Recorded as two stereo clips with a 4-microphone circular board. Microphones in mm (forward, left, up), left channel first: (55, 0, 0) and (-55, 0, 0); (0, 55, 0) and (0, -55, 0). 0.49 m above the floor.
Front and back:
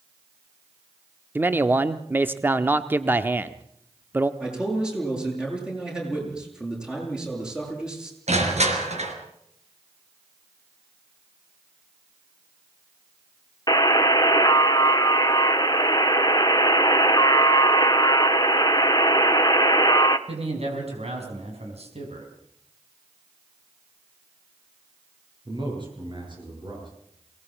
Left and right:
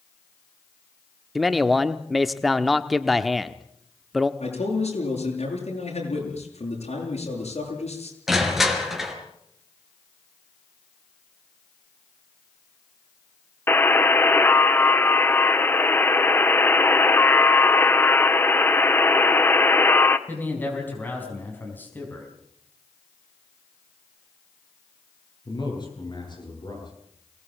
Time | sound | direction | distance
1.4 | a man speaking | 175° right | 0.8 m
4.4 | a man speaking | 95° left | 7.5 m
8.3 | crushing | 175° right | 4.5 m
13.7 | a buzzer | 30° left | 1.1 m
20.3 | a man speaking | 165° left | 4.5 m
25.4 | a man speaking | 135° left | 9.5 m